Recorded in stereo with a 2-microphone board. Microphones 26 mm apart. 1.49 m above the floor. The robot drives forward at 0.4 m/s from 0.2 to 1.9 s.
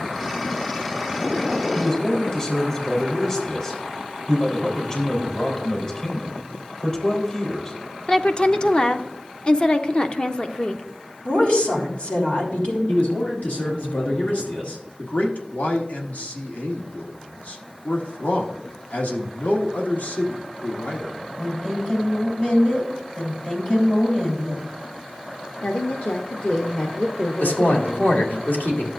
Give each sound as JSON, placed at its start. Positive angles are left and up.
{"t": 1.8, "sound": "a man speaking", "side_deg": 25, "distance_m": 3.5}
{"t": 8.1, "sound": "a woman speaking", "side_deg": 30, "distance_m": 0.6}
{"t": 11.2, "sound": "a woman speaking", "side_deg": 45, "distance_m": 3.0}
{"t": 12.9, "sound": "a man speaking", "side_deg": 65, "distance_m": 1.8}
{"t": 15.0, "sound": "a man speaking", "side_deg": 75, "distance_m": 1.2}
{"t": 21.4, "sound": "a woman speaking", "side_deg": 65, "distance_m": 4.0}
{"t": 25.6, "sound": "a woman speaking", "side_deg": 60, "distance_m": 0.7}
{"t": 27.4, "sound": "a woman speaking", "side_deg": 85, "distance_m": 2.0}